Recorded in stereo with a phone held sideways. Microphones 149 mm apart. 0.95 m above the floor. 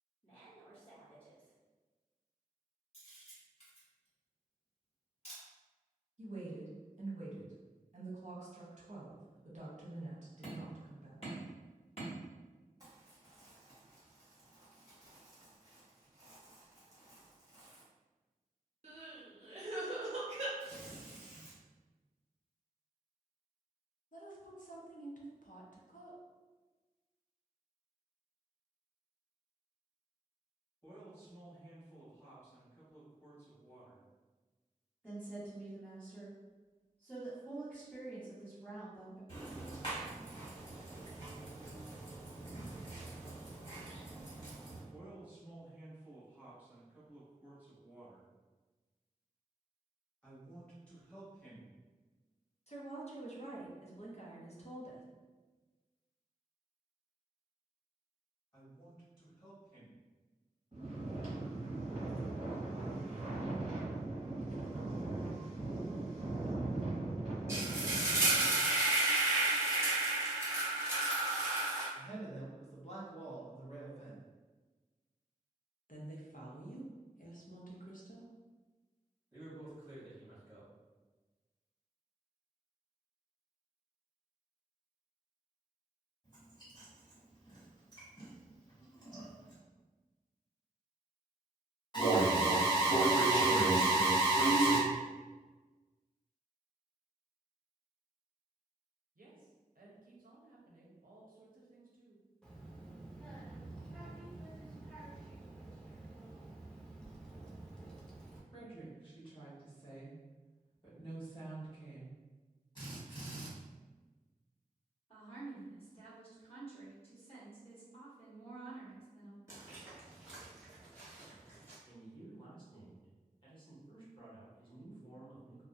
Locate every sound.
0.2 s a woman speaking: 40° left (ahead or behind), 0.8 m
2.9 s a camera shutter: 45° left (ahead or behind), 1.5 m
6.2 s a woman speaking: 55° right (ahead or behind), 0.8 m
10.4 s hammering: 40° left (ahead or behind), 1.1 m
12.8 s crumpling: 25° right (ahead or behind), 1.0 m
18.8 s crying: 45° right (ahead or behind), 0.7 m
20.6 s tearing paper: 45° left (ahead or behind), 1.2 m
24.1 s a woman speaking: 65° left (ahead or behind), 0.5 m
30.8 s a man speaking: 15° left (ahead or behind), 1.0 m
35.0 s a woman speaking: 10° left (ahead or behind), 0.7 m
39.3 s ticking: 40° left (ahead or behind), 1.5 m
44.9 s a man speaking: 10° right (ahead or behind), 1.0 m
50.2 s a man speaking: 10° left (ahead or behind), 0.9 m
52.7 s a woman speaking: 50° left (ahead or behind), 0.5 m
58.5 s a man speaking: 35° left (ahead or behind), 1.2 m
60.7 s snoring: 40° right (ahead or behind), 1.2 m
67.5 s frying: 20° right (ahead or behind), 0.7 m
72.0 s a man speaking: 50° left (ahead or behind), 0.5 m
75.9 s a woman speaking: 65° left (ahead or behind), 0.5 m
79.3 s a man speaking: 25° right (ahead or behind), 1.2 m
86.2 s chewing: 30° left (ahead or behind), 1.1 m
91.9 s an alarm: 30° left (ahead or behind), 0.6 m
99.2 s a woman speaking: 70° right (ahead or behind), 0.7 m
102.4 s a child speaking: 5° left (ahead or behind), 0.6 m
108.5 s a woman speaking: 35° left (ahead or behind), 1.1 m
112.8 s a drill: 30° left (ahead or behind), 1.4 m
115.1 s a woman speaking: 40° left (ahead or behind), 0.9 m
119.5 s footsteps: 20° right (ahead or behind), 0.9 m; by 121.8 s 15° left (ahead or behind), 1.4 m
121.8 s a man speaking: 35° left (ahead or behind), 0.9 m